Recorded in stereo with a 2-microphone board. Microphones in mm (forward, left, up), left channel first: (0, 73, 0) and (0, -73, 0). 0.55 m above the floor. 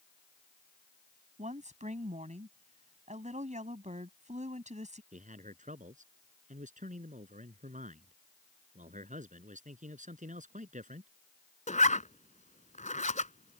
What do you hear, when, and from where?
1.4 s a woman speaking: 55° right (ahead or behind)
5.1 s a man speaking: 55° right (ahead or behind)
11.7 s a zipper: 55° left (ahead or behind)